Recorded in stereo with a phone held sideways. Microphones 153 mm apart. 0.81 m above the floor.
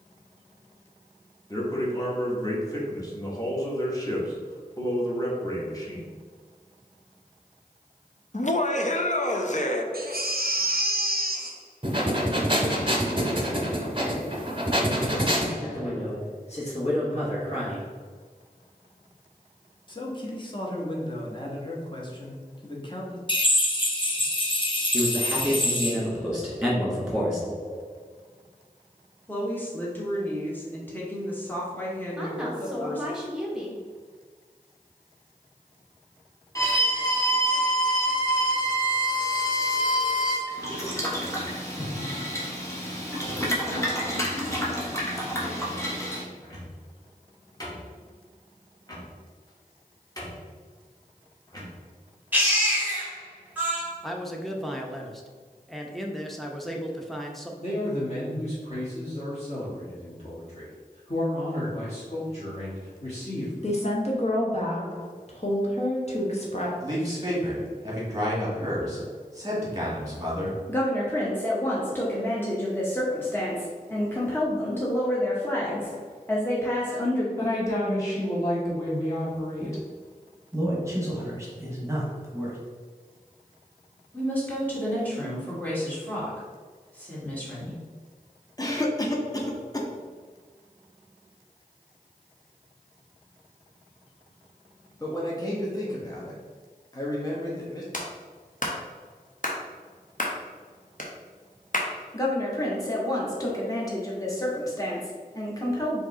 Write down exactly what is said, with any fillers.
They're putting armor of great thickness in the hulls of their ships below the rep ray machine. Why, hello there! At the window sits the widowed mother crying. So Kitty sought her window and added her question to the countless... She was the happiest Indian on the post, and one of the poorest. Chloe slid to her knees and taking the soft white hand of I'm not sore, why should you be? I was a good violinist, and in this I was able to find some... They are the men whose praises are celebrated in poetry, who are honored by sculpture and receive... They sent the girl back, told her to express... Leif's favorite, having dried up hers, said to Gallum's mother... Governor Prince at once took advantage of this circumstance and compelled them to lower their flags as they passed under... But I doubt if she will like the way we operate. Lord Chislehurst is not the worst. We must go to the next room for Grace's frock, said Miss Rennie. But when I came to think about it, I remembered that Miss Governor Prince at once took advantage of this circumstance and compelled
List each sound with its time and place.
1.5 s a man speaking: 25° left (ahead or behind), 1.1 m
8.3 s laughter: 50° left (ahead or behind), 0.6 m
9.9 s a baby crying: 80° right, 0.6 m
11.8 s breathing: 35° right (ahead or behind), 0.7 m
15.6 s a man speaking: 45° left (ahead or behind), 1.5 m
19.9 s a man speaking: 30° left (ahead or behind), 0.9 m
23.3 s a drill: 35° left (ahead or behind), 0.6 m
24.9 s a man speaking: 5° right (ahead or behind), 1.8 m
29.3 s a woman speaking: 10° left (ahead or behind), 1.0 m
32.2 s a woman speaking: 5° right (ahead or behind), 1.2 m
36.5 s a violin: 20° left (ahead or behind), 1.4 m
40.5 s boiling: 20° left (ahead or behind), 1.0 m
46.4 s a cupboard door: 25° left (ahead or behind), 1.2 m
52.3 s a baby crying: 10° right (ahead or behind), 1.9 m
54.0 s a man speaking: centre (ahead or behind), 0.6 m
57.6 s a man speaking: 45° left (ahead or behind), 1.4 m
63.6 s a woman speaking: 45° left (ahead or behind), 1.1 m
66.8 s a man speaking: 25° right (ahead or behind), 1.8 m
70.7 s a woman speaking: 15° left (ahead or behind), 0.7 m
77.4 s a woman speaking: 20° left (ahead or behind), 1.9 m
80.5 s a man speaking: 20° right (ahead or behind), 1.1 m
84.1 s a woman speaking: 10° left (ahead or behind), 1.8 m
88.6 s a cough: 25° left (ahead or behind), 0.8 m
95.0 s a man speaking: 25° left (ahead or behind), 0.9 m
97.9 s a clap: 60° left (ahead or behind), 0.8 m
102.1 s a woman speaking: 25° left (ahead or behind), 1.1 m